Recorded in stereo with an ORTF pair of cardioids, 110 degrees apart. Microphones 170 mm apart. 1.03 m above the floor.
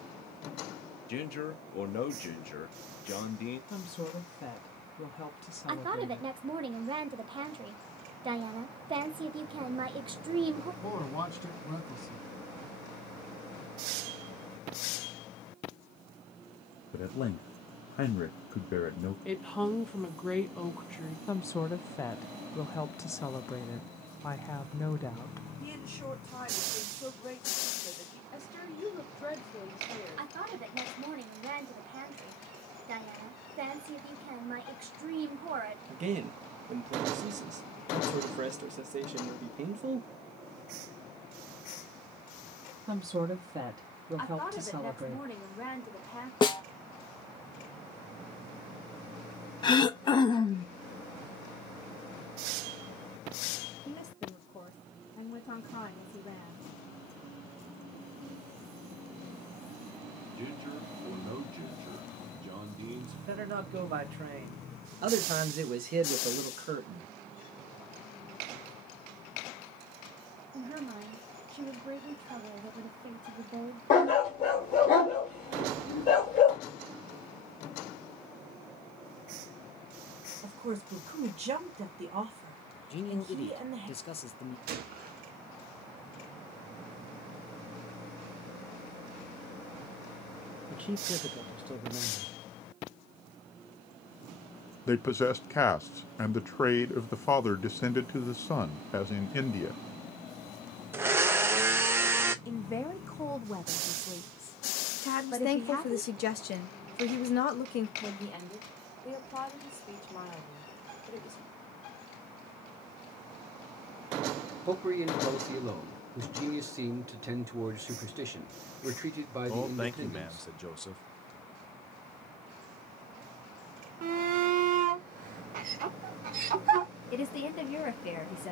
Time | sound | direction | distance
1.1 | a man speaking | 65° left | 0.9 m
3.7 | a woman speaking | 40° left | 1.5 m
5.7 | a woman speaking | 30° right | 0.9 m
10.8 | a man speaking | 20° left | 2.5 m
16.9 | a man speaking | 65° left | 0.8 m
19.2 | a woman speaking | 5° left | 0.7 m
21.3 | a woman speaking | 15° left | 0.5 m
25.6 | a woman speaking | 25° left | 2.5 m
28.3 | a woman speaking | 20° left | 2 m
30.2 | a woman speaking | 65° right | 1.8 m
35.9 | a man speaking | 45° right | 1.1 m
42.9 | a woman speaking | 20° right | 1.2 m
44.2 | a woman speaking | 20° left | 2 m
46.4 | a snare drum | 25° left | 0.7 m
49.6 | throat clearing | 25° left | 0.5 m
53.9 | a woman speaking | 25° left | 1.4 m
60.4 | a man speaking | 30° right | 1.3 m
63.3 | a man speaking | 65° right | 1.2 m
65.0 | a man speaking | 60° right | 0.9 m
70.5 | a woman speaking | 30° right | 1.0 m
73.9 | a dog barking | 50° left | 1.7 m
80.4 | a woman speaking | 40° right | 1.6 m
82.9 | a man speaking | 35° left | 0.5 m
84.7 | a gunshot | 65° right | 0.7 m
90.7 | a man speaking | 10° right | 1.1 m
94.9 | a man speaking | 15° left | 0.5 m
100.9 | a blender | 15° right | 0.5 m
102.5 | a woman speaking | 15° left | 1.1 m
105.0 | a woman speaking | 70° left | 0.8 m
108.0 | a woman speaking | 20° left | 2 m
114.7 | a man speaking | 20° right | 1.4 m
119.5 | a man speaking | 5° left | 0.5 m
124.0 | a shout | 60° right | 0.8 m
127.1 | a woman speaking | 55° left | 1.0 m